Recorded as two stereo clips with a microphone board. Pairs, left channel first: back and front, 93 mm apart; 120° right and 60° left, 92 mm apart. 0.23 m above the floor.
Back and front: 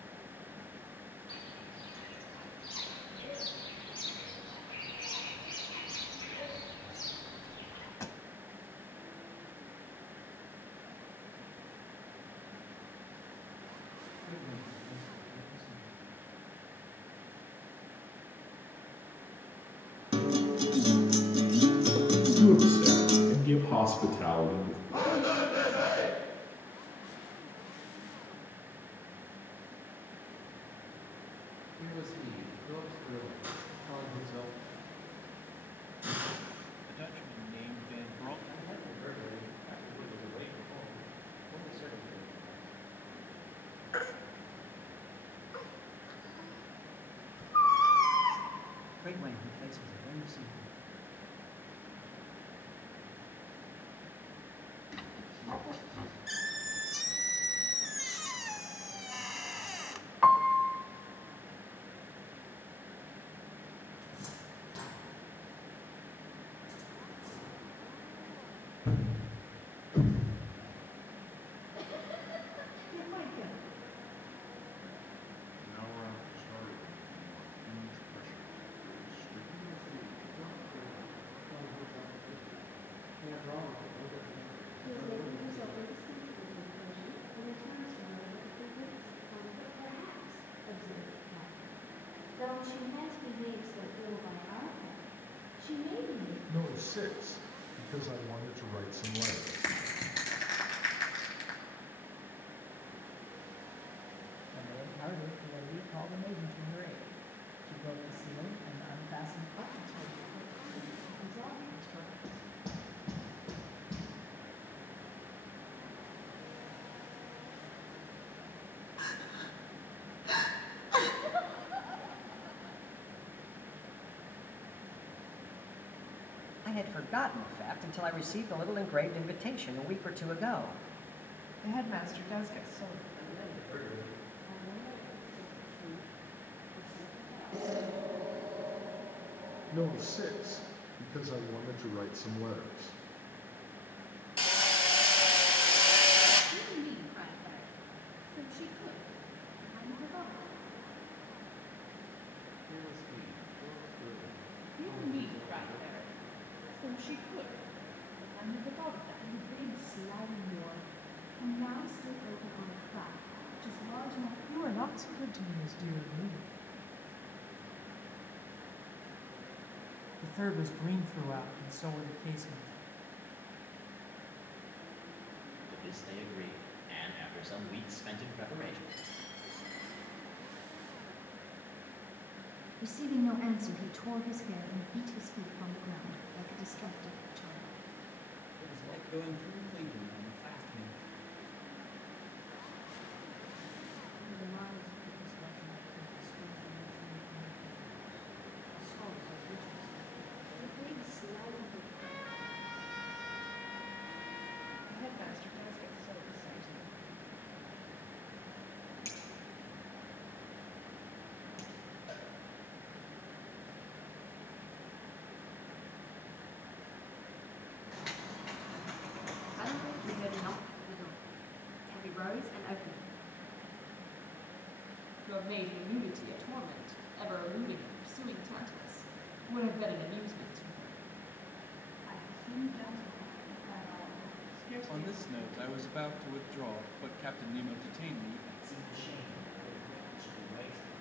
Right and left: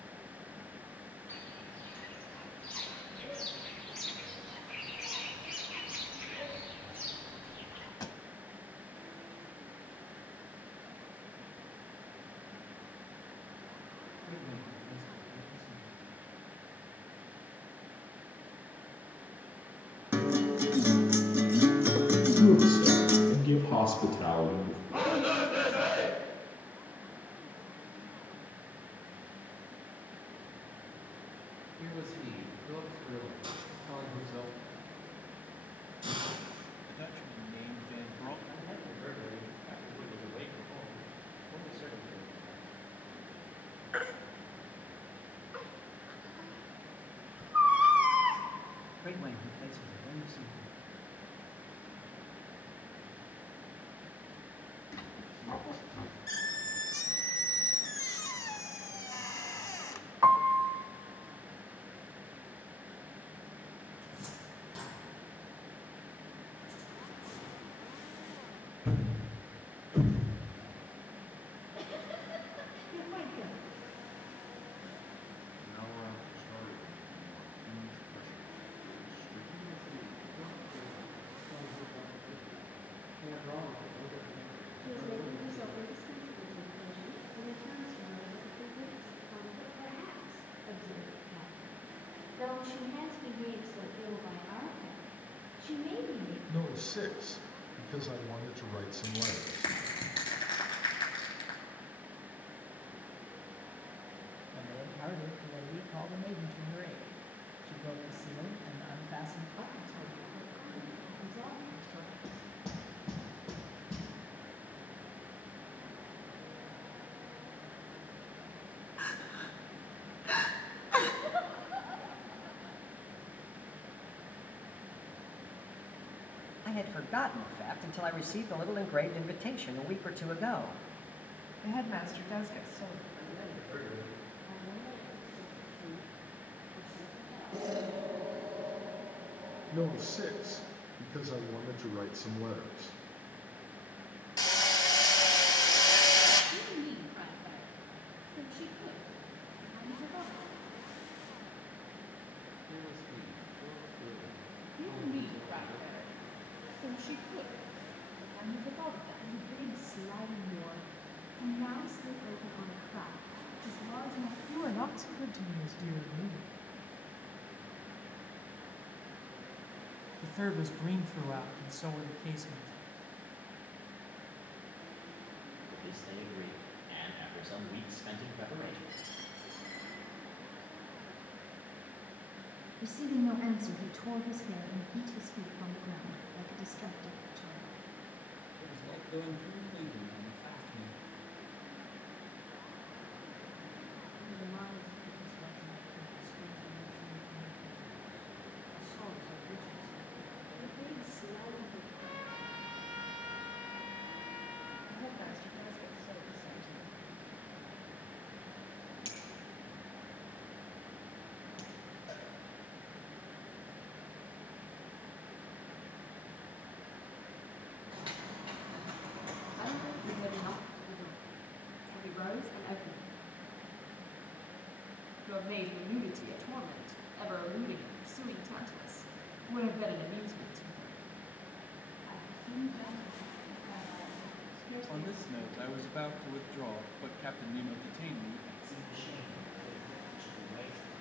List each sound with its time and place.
1.3 s footsteps: 170° left, 4 m; by 7.9 s 120° left, 4 m
8.0 s a pop: 140° right, 0.5 m
14.3 s a man speaking: straight behind, 6 m
20.1 s a guitar: 5° right, 0.6 m
22.4 s a man speaking: 125° right, 5.5 m
24.9 s a shout: 130° left, 3 m
31.8 s a man speaking: 130° left, 6 m
33.4 s a hiss: 70° left, 0.9 m
36.9 s a man speaking: 130° right, 1.0 m
38.5 s a man speaking: 150° left, 6 m
43.9 s a baby crying: 135° left, 0.9 m
49.0 s a man speaking: 70° right, 1.2 m
54.9 s a squeak: 85° right, 0.8 m
60.2 s a piano: 80° left, 1.0 m
64.0 s a cupboard door: 140° left, 5.5 m
68.8 s a thud: 125° left, 2.0 m
71.5 s a giggle: 145° left, 4.5 m
75.6 s a man speaking: 150° right, 3 m
79.5 s a man speaking: 130° left, 5 m
84.8 s a woman speaking: 150° left, 3 m
89.6 s a woman speaking: 130° left, 5.5 m
96.5 s a man speaking: 45° right, 1.3 m
99.0 s crushing: 145° right, 3 m
104.5 s a man speaking: 145° left, 1.2 m
109.6 s a woman speaking: 85° left, 5.5 m
112.2 s knocking: 155° left, 6 m
119.0 s crying: 170° left, 1.4 m
121.2 s laughter: 50° left, 1.2 m
126.7 s a man speaking: 145° right, 1.0 m
131.6 s a woman speaking: 160° right, 1.9 m
133.2 s a man speaking: 115° left, 8 m
134.5 s a woman speaking: 155° left, 6 m
137.5 s an explosion: 40° left, 0.6 m
139.7 s a man speaking: 120° left, 2.5 m
144.4 s hammering: 160° right, 1.6 m
146.5 s a woman speaking: 50° left, 2.5 m
152.7 s a man speaking: 55° left, 3.5 m
154.8 s a woman speaking: 65° left, 4 m
159.2 s a woman speaking: straight behind, 2.5 m
164.5 s a woman speaking: 160° right, 1.4 m
170.2 s a man speaking: 145° left, 1.2 m
175.7 s a man speaking: 90° left, 4 m
178.9 s a dropped coin: 170° left, 8 m
182.8 s a woman speaking: 80° left, 2.5 m
188.6 s a man speaking: 125° right, 3 m
194.2 s a woman speaking: 170° left, 2.5 m
200.5 s a woman speaking: 135° right, 3.5 m
201.9 s a trumpet: 90° left, 2 m
204.9 s a woman speaking: 150° right, 3.5 m
209.1 s a finger snap: 125° right, 6 m
212.1 s a cowbell: 165° right, 4 m
217.9 s footsteps: 85° left, 3 m; by 220.6 s 90° left, 4 m
219.6 s a woman speaking: 115° right, 3 m
225.3 s a woman speaking: 20° left, 2 m
232.1 s a woman speaking: 120° right, 3 m
234.9 s a man speaking: 125° right, 1.0 m
238.6 s a man speaking: 130° left, 8 m